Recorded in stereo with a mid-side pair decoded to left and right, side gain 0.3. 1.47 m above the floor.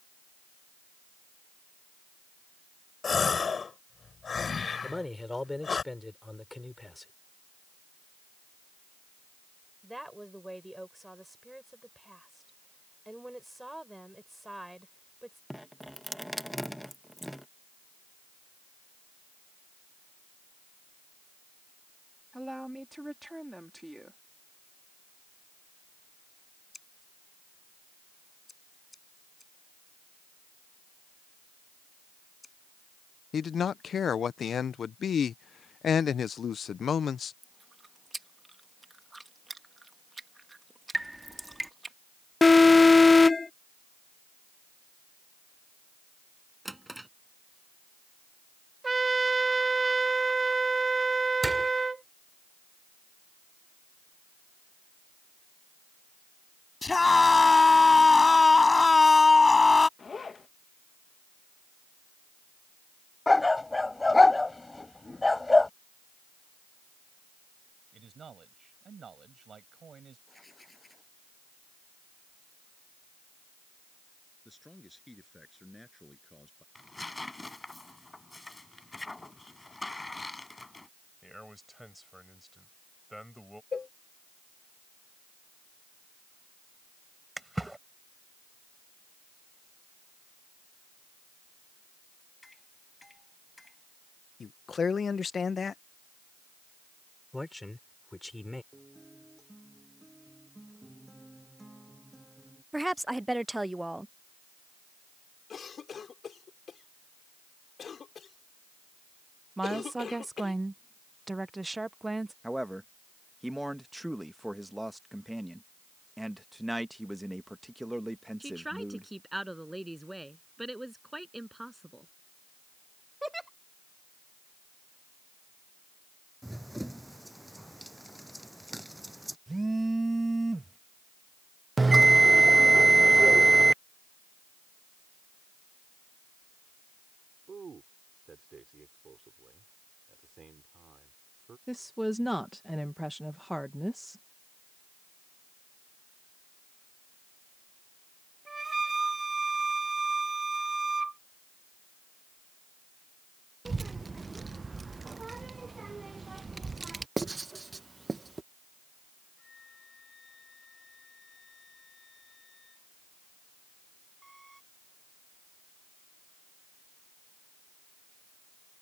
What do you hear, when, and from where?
3.0 s a gasp: 55° left
4.8 s a man speaking: 20° left
9.8 s a woman speaking: 10° right
15.5 s dripping: straight ahead
22.3 s a woman speaking: 5° right
26.7 s scissors: 25° left
33.3 s a man speaking: 70° left
37.4 s chewing: 30° right
40.9 s dripping: 15° right
42.4 s an alarm: 35° left
46.6 s a drawer: 15° right
48.8 s a trumpet: 35° right
51.4 s a door slam: 20° right
56.8 s a scream: 35° left
60.0 s a zipper: 50° left
63.3 s a dog barking: 25° left
67.9 s a man speaking: 60° right
70.3 s writing: 20° left
74.5 s a man speaking: 15° left
76.8 s tearing paper: 25° left
81.2 s a man speaking: straight ahead
83.7 s a cowbell: 50° left
87.4 s a splash: 15° right
92.4 s a microwave: 20° left
94.4 s a man speaking: 55° left
97.3 s a man speaking: 15° left
98.7 s a guitar: 15° right
102.7 s a woman speaking: 15° right
105.5 s a cough: 65° left
109.6 s a woman speaking: 20° right
112.4 s a man speaking: 5° right
118.4 s a woman speaking: 10° right
123.2 s a giggle: 5° right
126.4 s running footsteps: 5° right
129.5 s a phone buzzing: 25° right
131.8 s a bell: 30° right
137.5 s a man speaking: 55° right
141.7 s a woman speaking: straight ahead
148.4 s a flute: 30° right
153.7 s a child speaking: 40° right
157.2 s writing: 35° right
159.4 s a flute: 45° left
164.2 s a squeak: 25° right